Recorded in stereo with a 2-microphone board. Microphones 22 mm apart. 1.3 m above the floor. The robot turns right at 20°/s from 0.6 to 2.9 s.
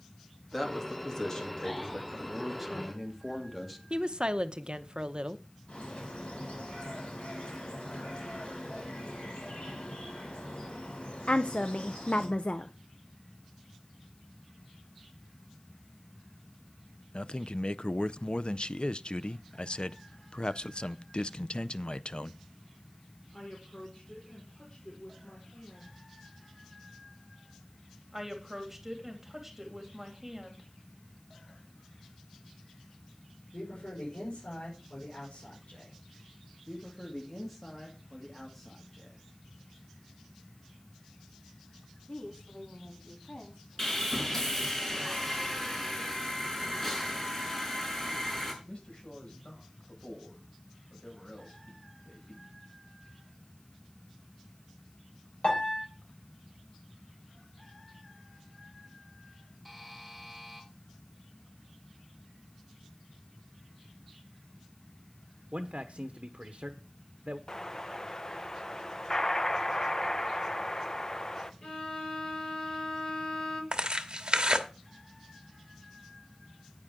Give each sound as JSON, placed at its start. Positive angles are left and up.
{"t": 0.5, "sound": "a man speaking", "side_deg": 15, "distance_m": 3.0}
{"t": 2.1, "sound": "a man speaking", "side_deg": -10, "distance_m": 1.8}
{"t": 3.9, "sound": "a woman speaking", "side_deg": -45, "distance_m": 0.8}
{"t": 5.7, "sound": "a bird", "side_deg": 65, "distance_m": 8.0}
{"t": 11.3, "sound": "a woman speaking", "side_deg": 70, "distance_m": 0.6}
{"t": 17.1, "sound": "a man speaking", "side_deg": 55, "distance_m": 0.5}
{"t": 23.3, "sound": "a woman speaking", "side_deg": 45, "distance_m": 5.0}
{"t": 28.1, "sound": "a woman speaking", "side_deg": -10, "distance_m": 2.5}
{"t": 33.5, "sound": "a man speaking", "side_deg": 85, "distance_m": 5.5}
{"t": 36.7, "sound": "a man speaking", "side_deg": 15, "distance_m": 2.0}
{"t": 42.1, "sound": "a woman speaking", "side_deg": 55, "distance_m": 8.0}
{"t": 43.8, "sound": "sawing", "side_deg": 25, "distance_m": 4.5}
{"t": 48.6, "sound": "a man speaking", "side_deg": 45, "distance_m": 6.0}
{"t": 55.4, "sound": "a piano", "side_deg": 60, "distance_m": 4.5}
{"t": 59.6, "sound": "a buzzer", "side_deg": 0, "distance_m": 3.5}
{"t": 65.5, "sound": "a man speaking", "side_deg": -70, "distance_m": 0.8}
{"t": 67.5, "sound": "an explosion", "side_deg": 25, "distance_m": 0.8}
{"t": 71.6, "sound": "a violin", "side_deg": 35, "distance_m": 5.5}
{"t": 73.7, "sound": "tearing paper", "side_deg": -45, "distance_m": 1.1}